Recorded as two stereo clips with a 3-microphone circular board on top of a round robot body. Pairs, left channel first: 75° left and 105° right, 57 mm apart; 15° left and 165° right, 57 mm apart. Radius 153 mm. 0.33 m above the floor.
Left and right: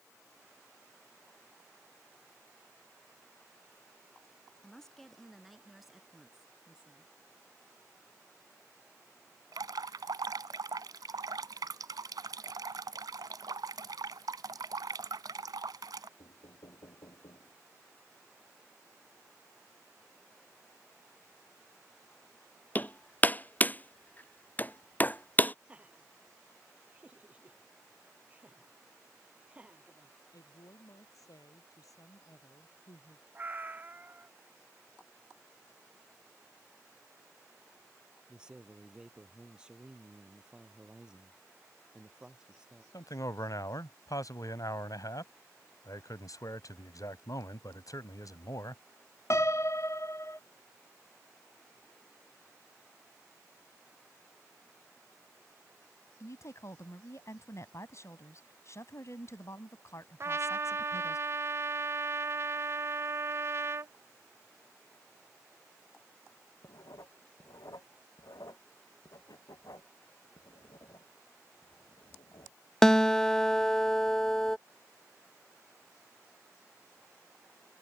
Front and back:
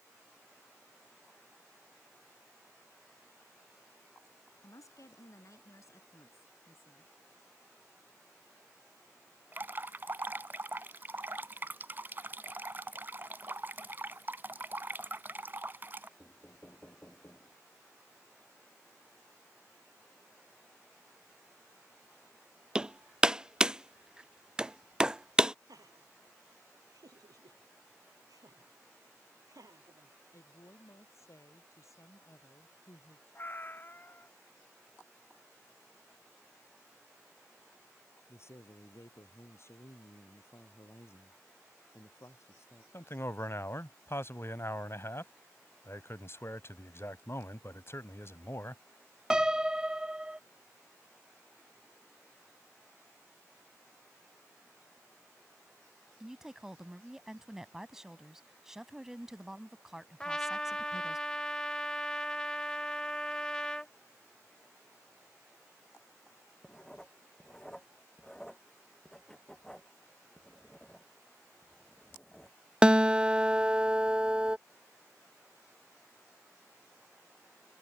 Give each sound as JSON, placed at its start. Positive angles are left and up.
{"t": 4.6, "sound": "a woman speaking", "azimuth_deg": -5}
{"t": 9.5, "sound": "dripping", "azimuth_deg": -105}
{"t": 16.2, "sound": "knocking", "azimuth_deg": 80}
{"t": 22.8, "sound": "hammering", "azimuth_deg": 125}
{"t": 25.7, "sound": "laughter", "azimuth_deg": -175}
{"t": 30.3, "sound": "a woman speaking", "azimuth_deg": 50}
{"t": 33.4, "sound": "a cat meowing", "azimuth_deg": -40}
{"t": 38.3, "sound": "a man speaking", "azimuth_deg": -25}
{"t": 42.9, "sound": "a man speaking", "azimuth_deg": 60}
{"t": 49.3, "sound": "a piano", "azimuth_deg": 120}
{"t": 56.2, "sound": "a woman speaking", "azimuth_deg": 115}
{"t": 60.2, "sound": "a trumpet", "azimuth_deg": -60}
{"t": 66.6, "sound": "writing", "azimuth_deg": 95}
{"t": 72.8, "sound": "a guitar", "azimuth_deg": 145}